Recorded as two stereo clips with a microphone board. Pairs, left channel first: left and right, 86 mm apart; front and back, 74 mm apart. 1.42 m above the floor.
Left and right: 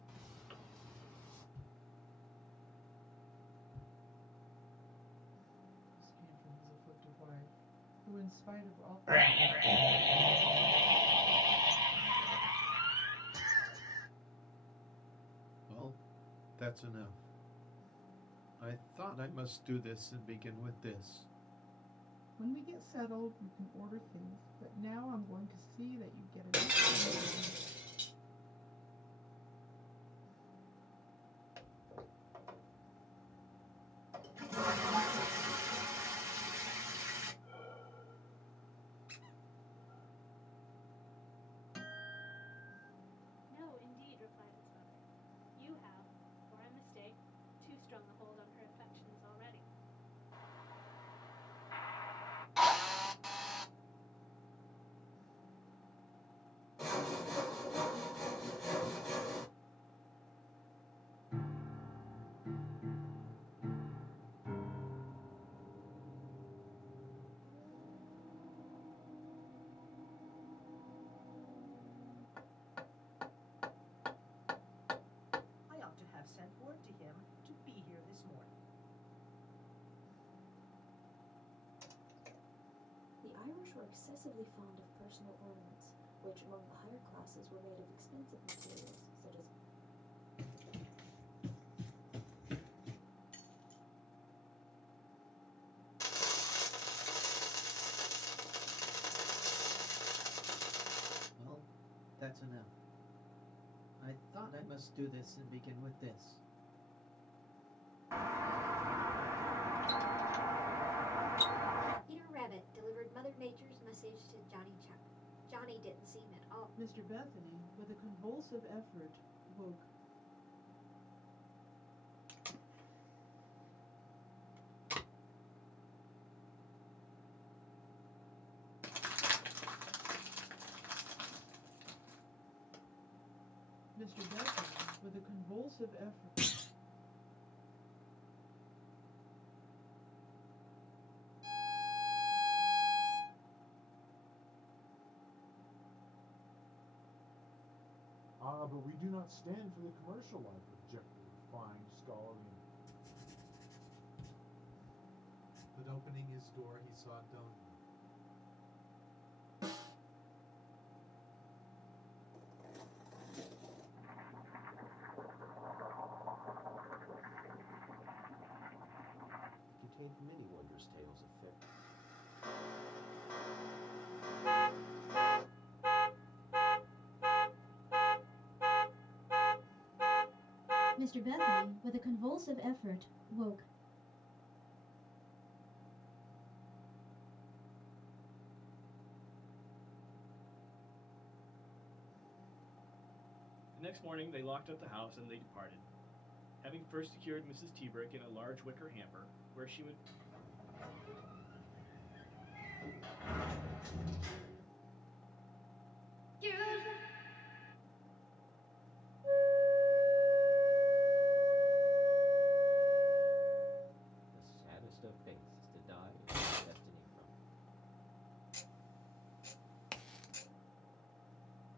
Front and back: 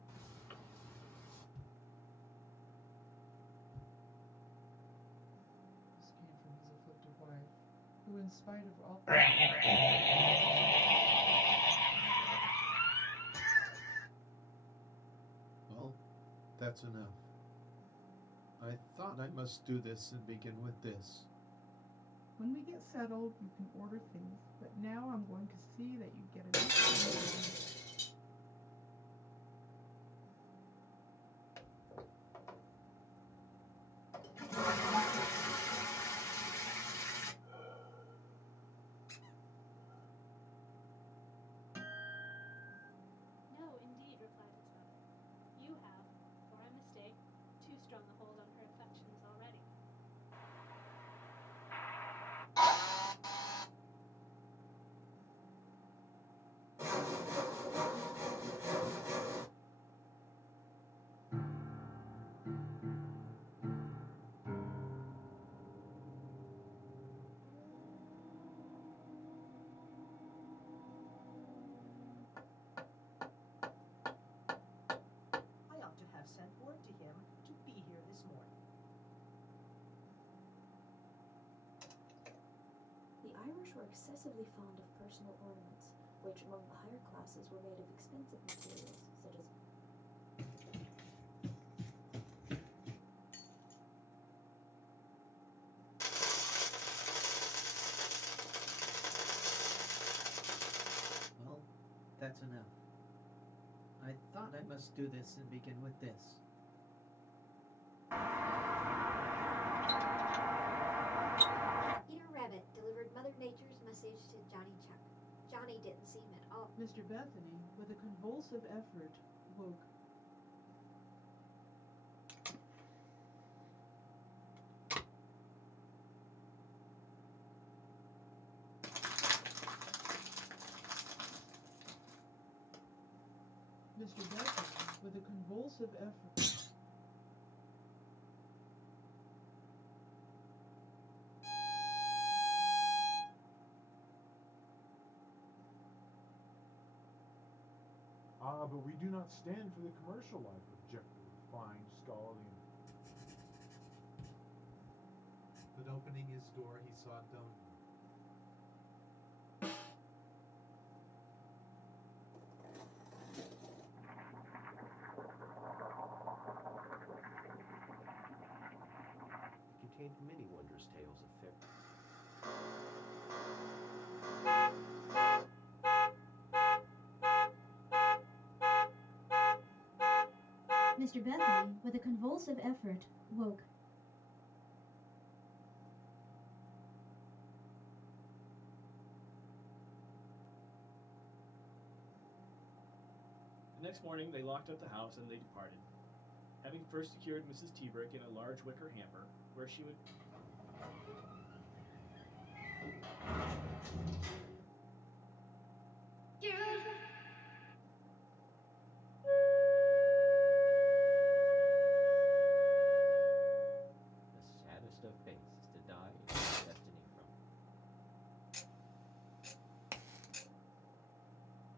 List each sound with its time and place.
0.1 s footsteps: 10° right, 1.7 m; by 1.4 s 40° left, 1.6 m
1.6 s a thud: 110° right, 1.0 m
6.0 s a woman speaking: 25° right, 1.3 m
9.1 s a scream: 50° right, 0.8 m
15.7 s a man speaking: 165° right, 0.6 m
22.4 s a woman speaking: 120° right, 1.2 m
26.5 s breaking glass: 20° right, 1.8 m
31.6 s a toilet flushing: 40° right, 0.8 m
37.4 s breathing: 150° left, 1.0 m
39.1 s a squeak: 25° right, 1.0 m
41.8 s a guitar: straight behind, 1.4 m
43.5 s a woman speaking: 20° left, 0.9 m
50.3 s an explosion: 55° left, 0.5 m
52.6 s a drill: 5° right, 0.7 m
56.8 s sawing: 175° left, 1.3 m
61.3 s a piano: 165° right, 1.3 m
67.4 s singing: 120° right, 1.1 m
72.4 s hammering: 15° left, 1.1 m
75.7 s a man speaking: 15° right, 1.1 m
81.8 s typing on a keyboard: 120° right, 1.5 m
83.2 s a woman speaking: 120° right, 0.9 m
88.5 s a dropped coin: 120° right, 1.5 m
90.4 s running footsteps: 30° right, 1.6 m; by 93.0 s 165° right, 1.5 m
93.3 s keys jangling: 25° left, 0.5 m
96.0 s frying: 45° left, 1.0 m
101.4 s a man speaking: 125° right, 0.6 m
108.1 s a doorbell: 135° right, 0.9 m
112.1 s a woman speaking: 20° right, 1.1 m
116.8 s a woman speaking: 35° right, 1.2 m
122.3 s tape being pulled: 135° right, 0.7 m
128.8 s crumpling: 145° right, 0.8 m
134.0 s a woman speaking: 20° right, 1.3 m
136.4 s a clunk: 165° left, 0.5 m
141.4 s a violin: 55° right, 0.5 m
148.4 s a man speaking: 70° right, 0.6 m
152.9 s writing: 45° left, 1.0 m
155.8 s a man speaking: 135° right, 1.1 m
159.6 s a snare drum: 60° right, 0.6 m
162.3 s footsteps: 170° left, 1.6 m; by 163.9 s 15° right, 1.5 m
164.0 s boiling: 125° right, 0.6 m
169.7 s a man speaking: 110° right, 0.7 m
171.6 s a chime: 160° left, 1.2 m
174.4 s an alarm: 35° right, 1.3 m
181.0 s a woman speaking: 125° right, 1.3 m
193.8 s a man speaking: 165° right, 0.7 m
200.1 s a sliding door: 155° right, 1.4 m
206.4 s singing: 45° left, 1.2 m
209.2 s a flute: 60° right, 0.5 m
214.3 s a man speaking: 130° right, 0.6 m
216.3 s tearing paper: 30° right, 1.4 m
218.5 s ticking: 80° left, 1.2 m
219.9 s a crack: 165° left, 0.6 m